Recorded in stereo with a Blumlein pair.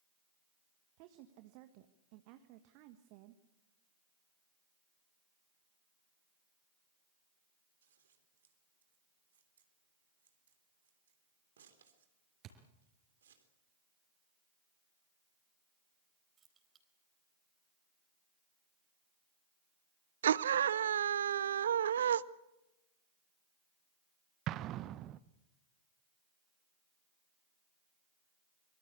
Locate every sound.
1.0 s a woman speaking: 45° right, 1.5 m
7.8 s scissors: 65° right, 3.5 m
12.4 s a thud: 35° right, 4.5 m
16.4 s keys jangling: 25° right, 4 m
20.2 s a scream: 65° right, 0.8 m
24.5 s an explosion: 35° right, 0.8 m